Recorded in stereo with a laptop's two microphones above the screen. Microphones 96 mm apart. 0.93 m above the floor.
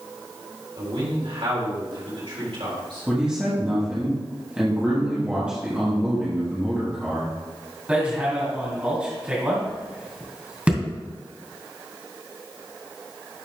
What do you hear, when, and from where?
0.8 s a man speaking: 70° right (ahead or behind), 3.5 m
3.1 s a man speaking: 10° right (ahead or behind), 1.5 m
7.9 s hammering: 15° right (ahead or behind), 3 m